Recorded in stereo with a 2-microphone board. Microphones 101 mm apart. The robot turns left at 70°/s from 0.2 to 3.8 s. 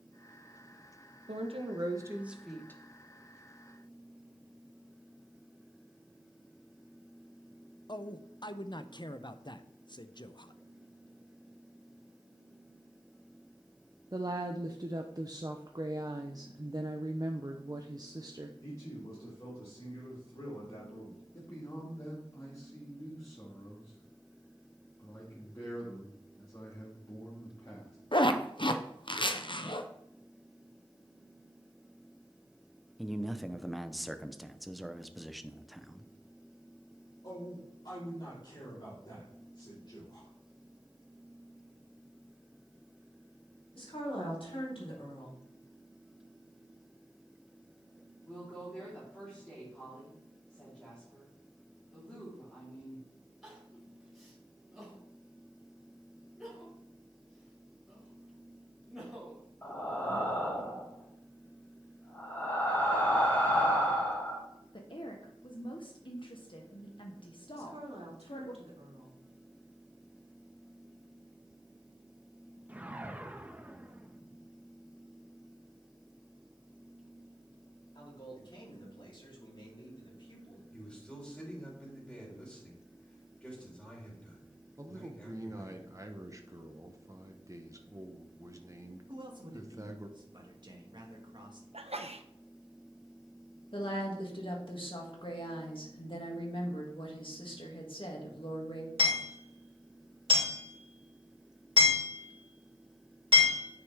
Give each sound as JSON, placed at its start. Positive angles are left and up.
{"t": 1.3, "sound": "a woman speaking", "azimuth_deg": -100, "distance_m": 1.0}
{"t": 7.9, "sound": "a man speaking", "side_deg": 50, "distance_m": 0.5}
{"t": 14.1, "sound": "a woman speaking", "side_deg": -40, "distance_m": 0.6}
{"t": 18.6, "sound": "a man speaking", "side_deg": 40, "distance_m": 3.5}
{"t": 21.3, "sound": "a man speaking", "side_deg": 30, "distance_m": 2.0}
{"t": 28.1, "sound": "a zipper", "side_deg": 55, "distance_m": 0.6}
{"t": 33.0, "sound": "a man speaking", "side_deg": 0, "distance_m": 0.6}
{"t": 37.2, "sound": "a man speaking", "side_deg": 50, "distance_m": 4.5}
{"t": 43.7, "sound": "a woman speaking", "side_deg": 65, "distance_m": 4.0}
{"t": 48.2, "sound": "a woman speaking", "side_deg": 10, "distance_m": 3.5}
{"t": 53.4, "sound": "crying", "side_deg": 0, "distance_m": 5.0}
{"t": 59.6, "sound": "breathing", "side_deg": 25, "distance_m": 5.0}
{"t": 64.7, "sound": "a woman speaking", "side_deg": 55, "distance_m": 1.0}
{"t": 67.5, "sound": "a woman speaking", "side_deg": -85, "distance_m": 2.5}
{"t": 72.7, "sound": "a whoosh", "side_deg": -15, "distance_m": 0.6}
{"t": 78.0, "sound": "a man speaking", "side_deg": 50, "distance_m": 3.0}
{"t": 80.7, "sound": "a man speaking", "side_deg": 10, "distance_m": 3.0}
{"t": 84.8, "sound": "a man speaking", "side_deg": -30, "distance_m": 1.1}
{"t": 89.1, "sound": "a man speaking", "side_deg": -50, "distance_m": 1.9}
{"t": 91.7, "sound": "a sneeze", "side_deg": -80, "distance_m": 0.8}
{"t": 93.7, "sound": "a woman speaking", "side_deg": 60, "distance_m": 2.0}
{"t": 99.0, "sound": "hammering", "side_deg": -60, "distance_m": 3.0}